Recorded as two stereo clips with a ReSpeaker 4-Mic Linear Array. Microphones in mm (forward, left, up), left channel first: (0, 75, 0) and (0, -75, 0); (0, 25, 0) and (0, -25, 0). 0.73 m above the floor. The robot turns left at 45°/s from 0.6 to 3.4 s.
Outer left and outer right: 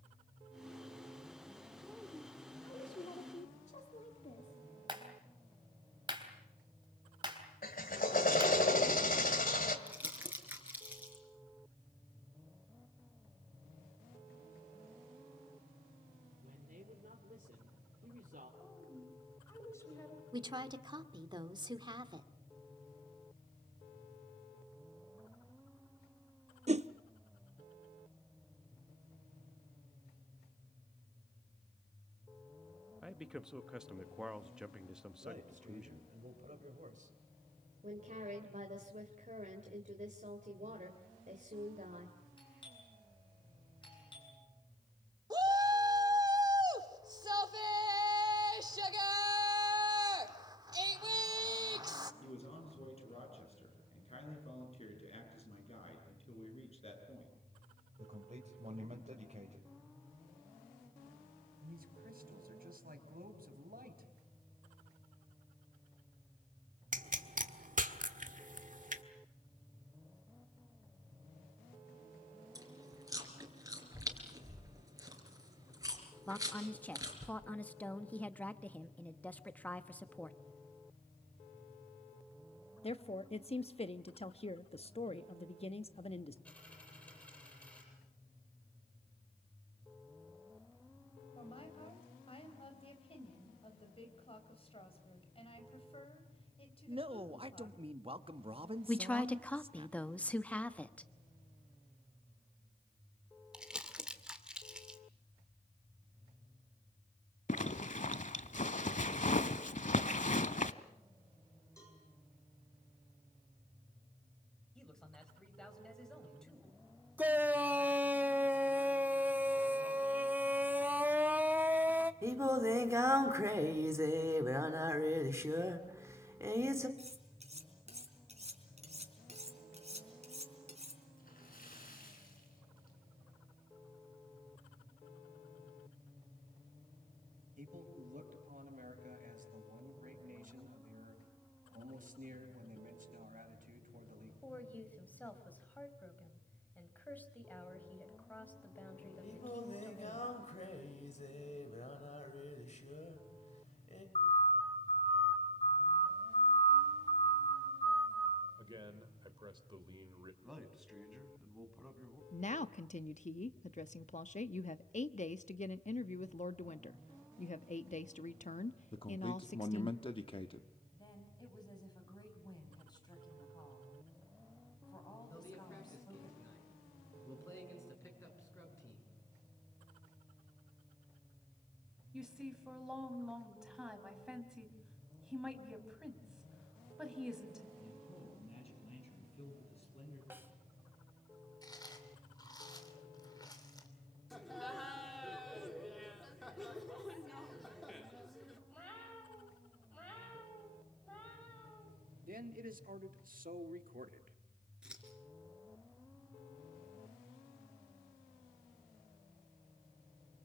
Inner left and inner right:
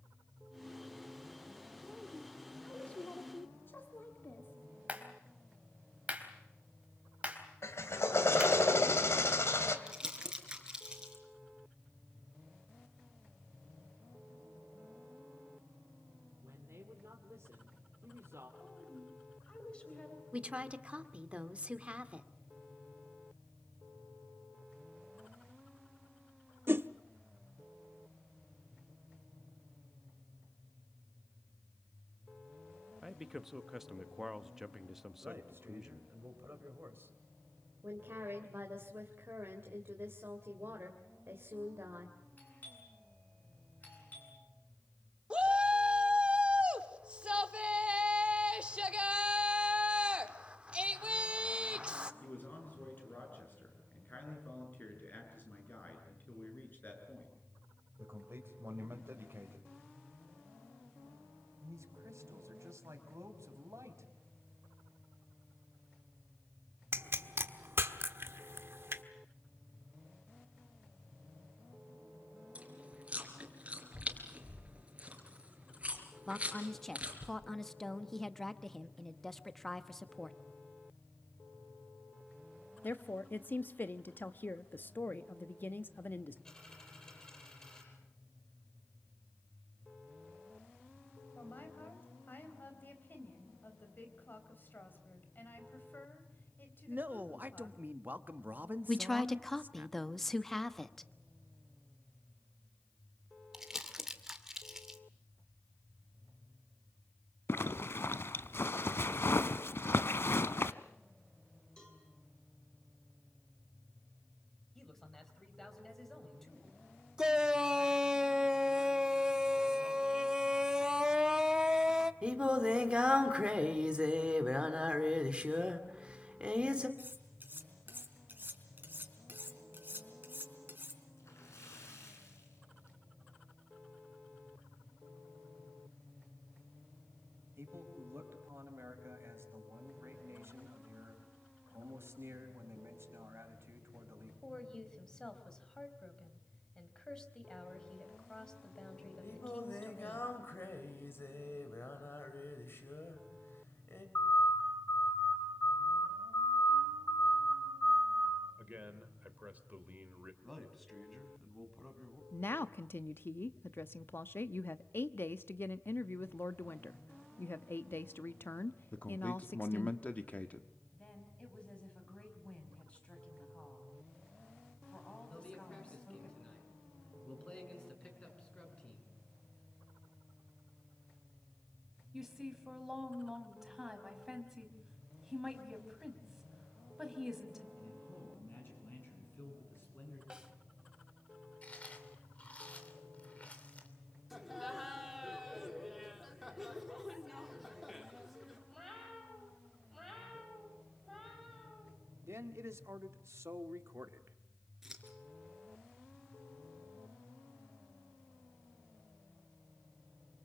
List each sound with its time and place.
1.9 s a woman speaking: 170° right, 2 m; by 4.6 s 125° left, 2 m
4.9 s a clap: 30° right (ahead or behind), 3.5 m
7.6 s a drill: 70° left (ahead or behind), 2.5 m
9.9 s crumpling: 10° right (ahead or behind), 4.5 m
16.4 s a man speaking: 70° right (ahead or behind), 2.5 m
18.6 s a woman speaking: 20° left (ahead or behind), 3.5 m
20.3 s a woman speaking: 30° right (ahead or behind), 1.5 m
26.7 s a whoosh: 50° right (ahead or behind), 0.6 m
33.0 s a man speaking: 5° right (ahead or behind), 0.8 m
35.2 s a man speaking: 55° right (ahead or behind), 3 m
37.8 s a woman speaking: 55° right (ahead or behind), 2.5 m
42.4 s a doorbell: 35° left (ahead or behind), 8.5 m
45.3 s a shout: 25° right (ahead or behind), 1.9 m
52.2 s a man speaking: 45° left (ahead or behind), 8 m
58.0 s a man speaking: 50° right (ahead or behind), 3 m
61.6 s a man speaking: 80° right, 4.5 m
66.9 s a pop: 60° right (ahead or behind), 1.5 m
72.5 s chewing: 25° right (ahead or behind), 4 m
76.3 s a woman speaking: 10° left (ahead or behind), 1.0 m
82.8 s a woman speaking: 40° left (ahead or behind), 1.0 m
86.5 s a dropped coin: 10° left (ahead or behind), 8.5 m
91.3 s a woman speaking: 40° left (ahead or behind), 3.5 m
96.9 s a man speaking: 40° right (ahead or behind), 1.2 m
98.9 s a woman speaking: 10° left (ahead or behind), 1.1 m
103.5 s crumpling: 5° right (ahead or behind), 2 m
107.5 s a zipper: 55° left (ahead or behind), 0.9 m
111.8 s a cowbell: 20° left (ahead or behind), 6.5 m
114.8 s a man speaking: 5° left (ahead or behind), 4.5 m
117.2 s a shout: 10° right (ahead or behind), 1.4 m
122.2 s singing: 20° right (ahead or behind), 2.5 m
127.0 s cutlery clinking: 45° right (ahead or behind), 4 m
131.2 s a splash: 70° left (ahead or behind), 7 m
137.6 s a man speaking: 60° right (ahead or behind), 5.5 m
144.4 s a woman speaking: 10° left (ahead or behind), 3.5 m
149.2 s singing: 50° left (ahead or behind), 3.5 m
154.2 s a siren: 45° left (ahead or behind), 7.5 m; by 158.4 s 35° left (ahead or behind), 5.5 m
158.6 s a man speaking: 30° right (ahead or behind), 2.5 m
160.4 s a man speaking: centre (ahead or behind), 4 m
162.3 s a woman speaking: 55° left (ahead or behind), 0.8 m
168.9 s a man speaking: 35° left (ahead or behind), 1.0 m
170.9 s a woman speaking: 25° left (ahead or behind), 6 m
175.3 s a man speaking: 20° left (ahead or behind), 8 m
182.1 s a woman speaking: 5° right (ahead or behind), 4.5 m
187.8 s a man speaking: 45° left (ahead or behind), 9.5 m
190.3 s a snare drum: 15° right (ahead or behind), 2.0 m
191.6 s chewing: 25° left (ahead or behind), 3 m
194.3 s laughter: centre (ahead or behind), 2.5 m
198.7 s a cat meowing: 10° left (ahead or behind), 8 m
202.2 s a man speaking: 70° right (ahead or behind), 1.5 m
204.8 s scissors: 5° right (ahead or behind), 4 m